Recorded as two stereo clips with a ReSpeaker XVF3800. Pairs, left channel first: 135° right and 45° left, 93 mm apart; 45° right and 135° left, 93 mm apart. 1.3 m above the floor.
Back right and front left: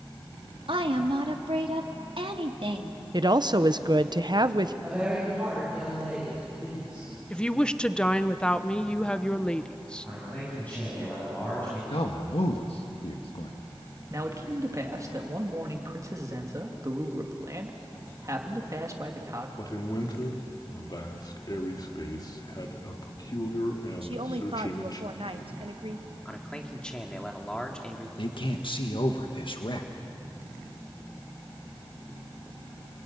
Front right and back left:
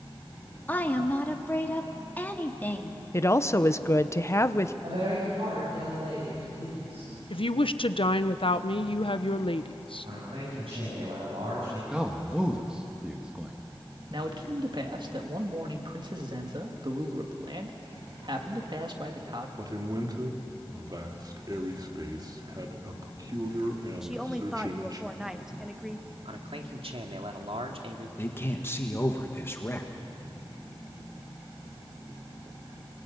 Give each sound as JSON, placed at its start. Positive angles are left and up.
{"t": 0.7, "sound": "a woman speaking", "azimuth_deg": 25, "distance_m": 2.0}
{"t": 3.1, "sound": "a woman speaking", "azimuth_deg": 10, "distance_m": 0.9}
{"t": 4.8, "sound": "a woman speaking", "azimuth_deg": 125, "distance_m": 8.0}
{"t": 7.3, "sound": "a woman speaking", "azimuth_deg": -55, "distance_m": 0.9}
{"t": 10.0, "sound": "a man speaking", "azimuth_deg": 150, "distance_m": 8.5}
{"t": 11.9, "sound": "a man speaking", "azimuth_deg": -145, "distance_m": 1.4}
{"t": 14.1, "sound": "a man speaking", "azimuth_deg": 100, "distance_m": 2.5}
{"t": 19.6, "sound": "a man speaking", "azimuth_deg": 180, "distance_m": 2.5}
{"t": 24.0, "sound": "a woman speaking", "azimuth_deg": 50, "distance_m": 1.5}
{"t": 26.2, "sound": "a man speaking", "azimuth_deg": 145, "distance_m": 2.5}
{"t": 28.2, "sound": "a man speaking", "azimuth_deg": -110, "distance_m": 1.7}